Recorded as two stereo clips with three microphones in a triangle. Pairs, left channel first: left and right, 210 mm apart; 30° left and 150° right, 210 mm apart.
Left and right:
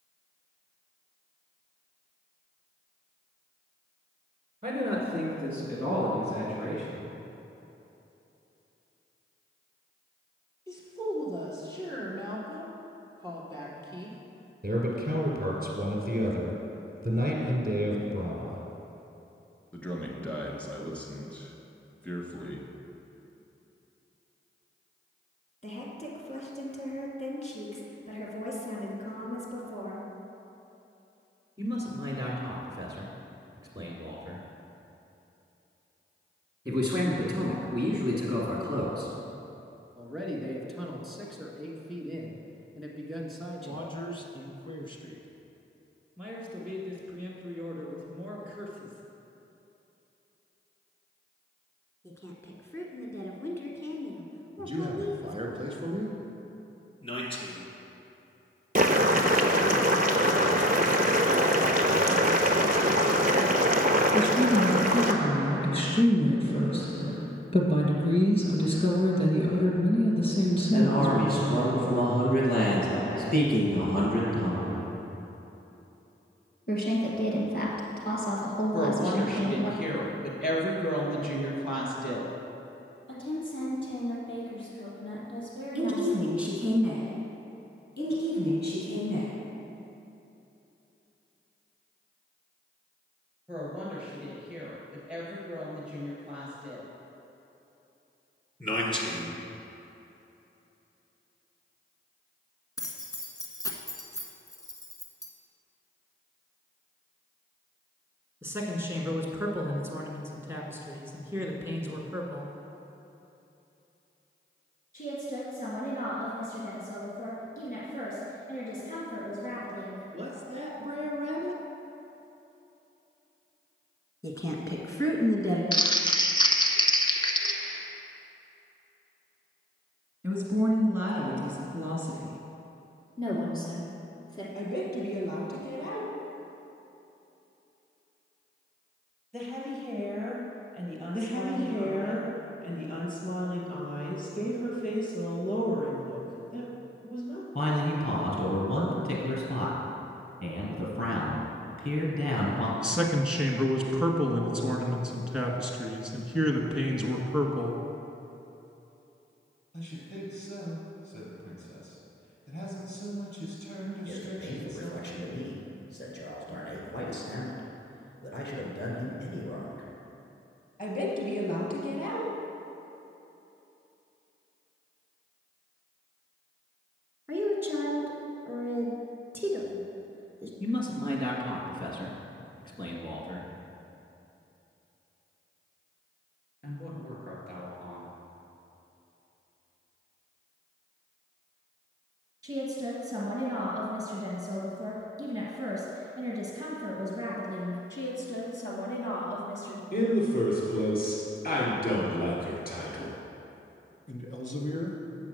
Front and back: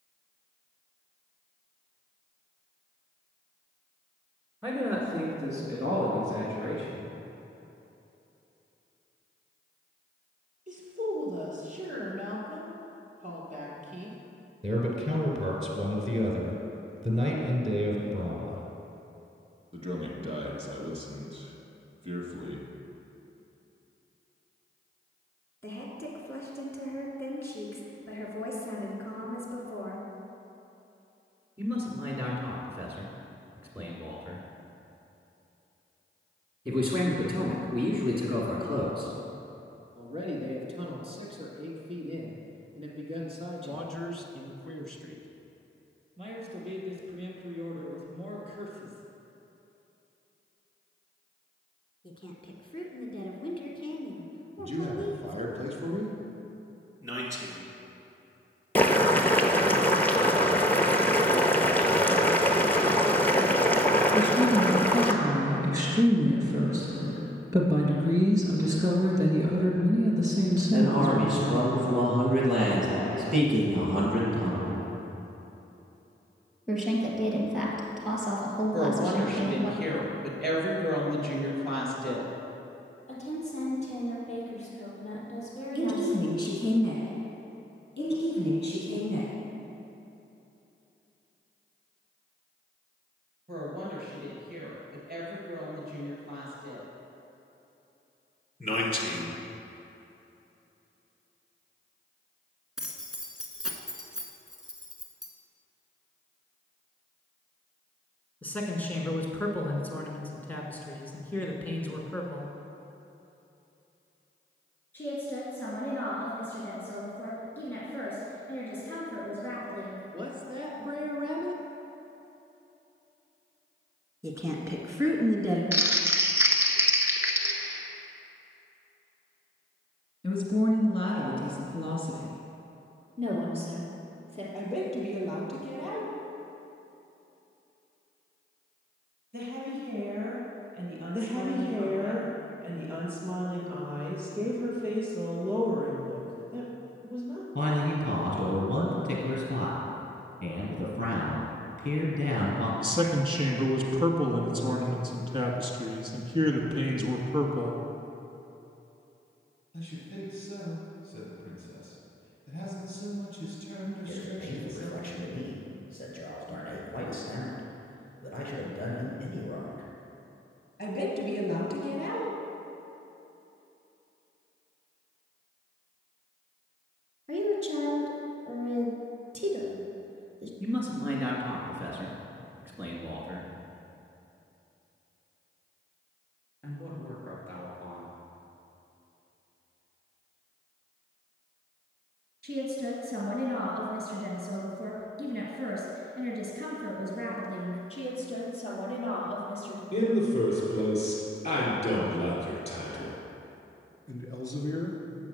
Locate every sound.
4.6 s a man speaking: 85° right, 1.8 m; by 7.1 s 135° left, 3.5 m
10.7 s a woman speaking: 165° left, 2.5 m
14.6 s a man speaking: 95° right, 1.6 m
19.7 s a man speaking: 170° left, 1.5 m
25.6 s a woman speaking: 95° left, 1.9 m
31.6 s a man speaking: 90° right, 1.5 m
36.6 s a man speaking: 130° right, 1.3 m
40.0 s a man speaking: straight behind, 1.5 m
43.6 s a man speaking: 115° left, 1.2 m
46.2 s a man speaking: 165° right, 1.6 m
52.0 s a woman speaking: 35° left, 1.1 m
54.6 s a man speaking: 130° right, 1.2 m
57.0 s a man speaking: 145° left, 1.8 m
58.8 s boiling: 50° right, 0.7 m
64.1 s a woman speaking: 140° left, 2.0 m
70.7 s a man speaking: 120° left, 2.5 m
76.7 s a woman speaking: 120° left, 2 m
78.7 s a woman speaking: 120° left, 2 m
83.1 s a woman speaking: 85° left, 3 m
85.8 s a woman speaking: 10° right, 1.6 m
88.0 s a woman speaking: 60° left, 3 m
93.5 s a woman speaking: 175° right, 2.0 m
98.6 s a man speaking: 55° left, 1.6 m
102.8 s keys jangling: 125° left, 1.0 m
108.4 s a man speaking: 35° right, 1.1 m
114.9 s a woman speaking: 105° left, 2 m
120.1 s a woman speaking: 110° right, 1.2 m
124.2 s a woman speaking: 150° left, 1.4 m
125.7 s crumpling: 140° left, 0.7 m
130.2 s a woman speaking: 15° right, 1.5 m
133.2 s a woman speaking: 155° left, 2.5 m
134.5 s a woman speaking: 120° left, 2.5 m
139.3 s a woman speaking: straight behind, 2.5 m
141.1 s a woman speaking: 130° left, 2.5 m
147.6 s a man speaking: 55° left, 2.5 m
152.8 s a man speaking: 170° right, 1.1 m
159.7 s a man speaking: 65° left, 3 m
164.1 s a man speaking: 70° left, 2.5 m
170.8 s a woman speaking: 55° left, 2 m
177.3 s a woman speaking: 165° right, 1.5 m
180.6 s a man speaking: 140° left, 2 m
186.6 s a man speaking: 105° left, 2 m
192.4 s a woman speaking: 160° right, 1.8 m
197.9 s a woman speaking: 85° left, 2 m
199.9 s a man speaking: 75° left, 1.8 m
204.1 s a man speaking: 90° left, 1.4 m